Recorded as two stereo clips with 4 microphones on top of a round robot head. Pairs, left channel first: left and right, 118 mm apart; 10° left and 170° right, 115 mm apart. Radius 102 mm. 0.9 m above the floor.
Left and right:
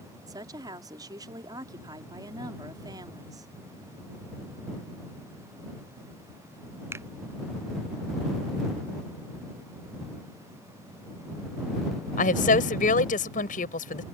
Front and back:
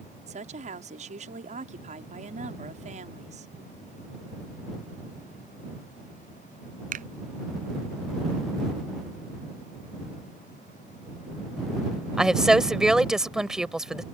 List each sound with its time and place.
0.3 s a woman speaking: 155° right
6.9 s a finger snap: 165° right
12.2 s a woman speaking: 105° left